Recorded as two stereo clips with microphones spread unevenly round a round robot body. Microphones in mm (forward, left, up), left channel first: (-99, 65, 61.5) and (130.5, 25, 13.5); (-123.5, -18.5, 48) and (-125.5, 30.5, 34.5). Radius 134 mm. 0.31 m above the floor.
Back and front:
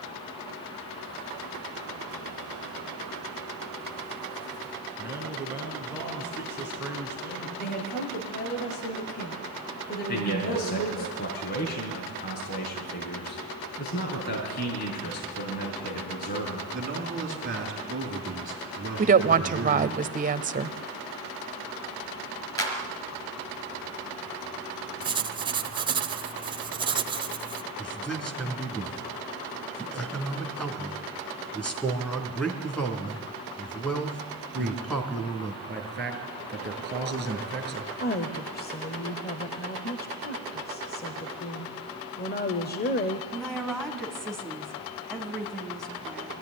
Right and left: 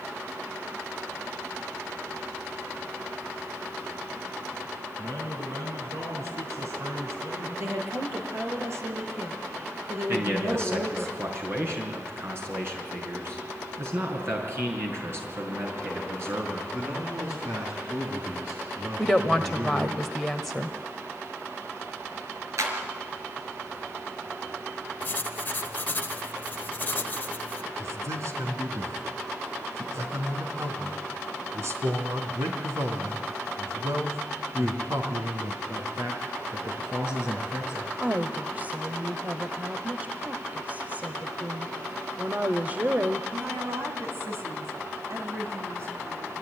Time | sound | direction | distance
5.0 | a man speaking | 70° left | 5 m
7.6 | a woman speaking | 120° left | 6 m
10.1 | a man speaking | 120° left | 4.5 m
16.7 | a man speaking | 40° left | 4 m
19.0 | a woman speaking | 10° left | 1.2 m
22.6 | a clap | 95° left | 4 m
25.0 | writing | 35° right | 1.2 m
27.8 | a man speaking | 80° left | 3.5 m
34.5 | a man speaking | 35° left | 6 m
38.0 | a woman speaking | 125° left | 1.3 m
43.3 | a woman speaking | 75° left | 3.5 m